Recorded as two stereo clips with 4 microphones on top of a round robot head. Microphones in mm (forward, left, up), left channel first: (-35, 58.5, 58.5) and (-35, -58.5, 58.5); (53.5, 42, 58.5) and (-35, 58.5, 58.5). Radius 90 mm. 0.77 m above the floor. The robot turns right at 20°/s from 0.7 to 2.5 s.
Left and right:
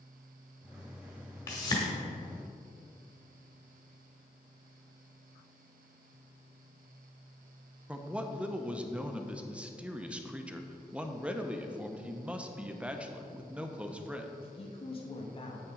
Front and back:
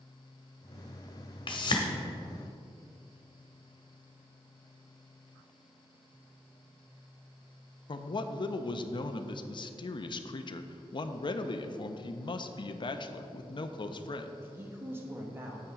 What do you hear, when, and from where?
1.5 s a whoosh: 25° left, 1.4 m; by 1.9 s 30° left, 1.4 m
7.9 s a man speaking: 10° right, 0.6 m
14.4 s a woman speaking: 110° left, 1.2 m